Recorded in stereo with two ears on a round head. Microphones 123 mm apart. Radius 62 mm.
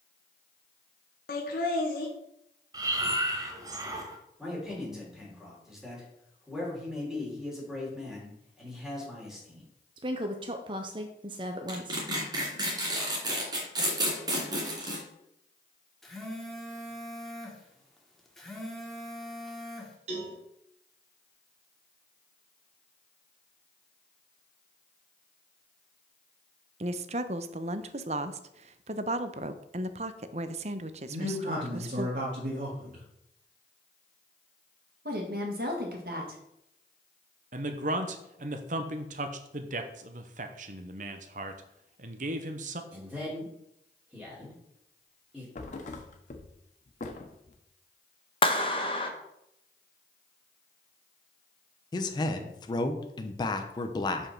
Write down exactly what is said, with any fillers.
Like crazy. My opinion, said Pencroft, is that whoever he may be, he is a brave man, and he has my esteem. Sprinkle with chopped parsley and serve at once. In his struggles, the lunch was lost, for the bottle broke, and the pocket where the sandwiches were stored was full. New cabinets are about to be opened. What did Mademoiselle think of that? And the grunt and the thumping touched the depths of affection in the man's heart, and gave him something. And then, he added, if... His head, throat, and back were black,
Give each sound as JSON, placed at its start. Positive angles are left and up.
{"t": 1.3, "sound": "laughter", "side_deg": 70, "distance_m": 1.4}
{"t": 2.7, "sound": "breathing", "side_deg": -25, "distance_m": 1.1}
{"t": 4.4, "sound": "a man speaking", "side_deg": -5, "distance_m": 3.0}
{"t": 10.0, "sound": "a woman speaking", "side_deg": -35, "distance_m": 0.6}
{"t": 11.7, "sound": "tearing paper", "side_deg": -30, "distance_m": 2.5}
{"t": 16.0, "sound": "a phone buzzing", "side_deg": 0, "distance_m": 1.3}
{"t": 20.1, "sound": "a cowbell", "side_deg": -50, "distance_m": 2.5}
{"t": 26.8, "sound": "a woman speaking", "side_deg": -50, "distance_m": 0.6}
{"t": 31.1, "sound": "a man speaking", "side_deg": -60, "distance_m": 1.9}
{"t": 35.0, "sound": "a woman speaking", "side_deg": -75, "distance_m": 1.9}
{"t": 37.5, "sound": "a man speaking", "side_deg": -55, "distance_m": 0.7}
{"t": 42.9, "sound": "a man speaking", "side_deg": 0, "distance_m": 2.5}
{"t": 45.5, "sound": "a thud", "side_deg": 55, "distance_m": 1.0}
{"t": 48.4, "sound": "a clap", "side_deg": 35, "distance_m": 0.8}
{"t": 51.9, "sound": "a man speaking", "side_deg": 30, "distance_m": 0.9}